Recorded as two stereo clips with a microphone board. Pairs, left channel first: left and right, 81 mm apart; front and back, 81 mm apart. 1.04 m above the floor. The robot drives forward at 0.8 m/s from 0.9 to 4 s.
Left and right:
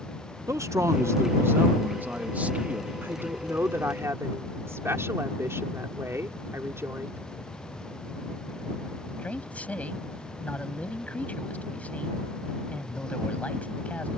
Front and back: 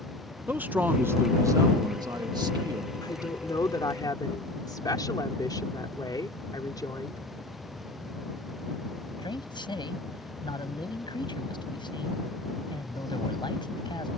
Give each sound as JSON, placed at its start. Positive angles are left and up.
{"t": 0.5, "sound": "a man speaking", "azimuth_deg": -120}
{"t": 3.0, "sound": "a woman speaking", "azimuth_deg": -30}
{"t": 9.2, "sound": "a man speaking", "azimuth_deg": 15}